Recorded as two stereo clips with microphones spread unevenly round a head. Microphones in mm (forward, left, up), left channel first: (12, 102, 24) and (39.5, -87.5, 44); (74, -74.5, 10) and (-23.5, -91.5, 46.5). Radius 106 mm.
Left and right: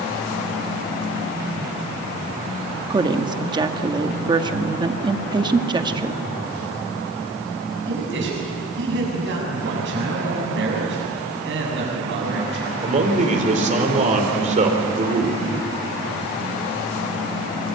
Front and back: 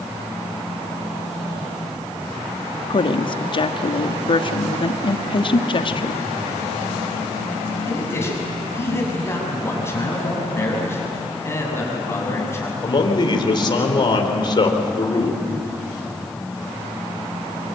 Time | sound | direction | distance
2.9 | a woman speaking | 15° right | 1.8 m
7.9 | a man speaking | 55° right | 7.5 m
12.8 | a man speaking | 30° right | 4.5 m